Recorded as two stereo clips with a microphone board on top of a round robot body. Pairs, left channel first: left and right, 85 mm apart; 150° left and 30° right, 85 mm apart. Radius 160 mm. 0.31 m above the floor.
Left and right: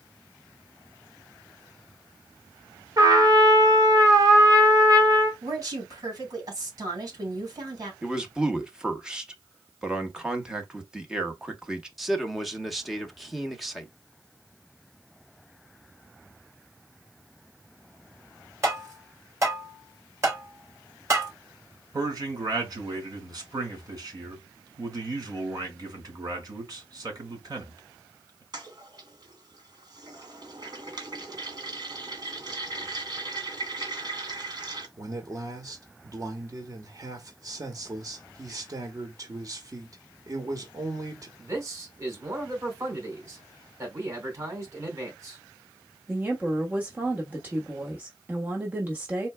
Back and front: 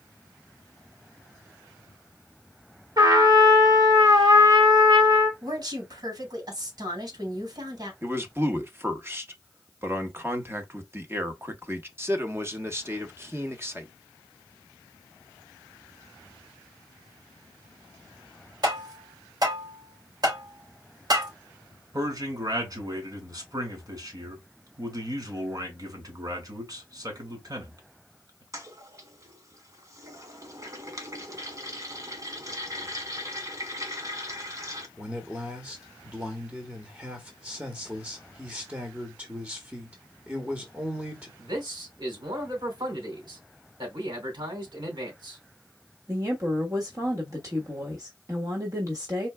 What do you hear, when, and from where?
3.0 s a trumpet: 55° right, 1.4 m
5.4 s a woman speaking: 50° right, 3 m
8.0 s a man speaking: 20° right, 1.3 m
12.0 s a man speaking: 5° right, 1.2 m
18.6 s tapping: 40° right, 3 m
21.9 s a man speaking: 60° right, 2.5 m
28.5 s a toilet flushing: 65° right, 2 m
35.0 s a man speaking: 85° right, 1.3 m
41.4 s a man speaking: 40° right, 3 m
46.1 s a woman speaking: 35° right, 1.4 m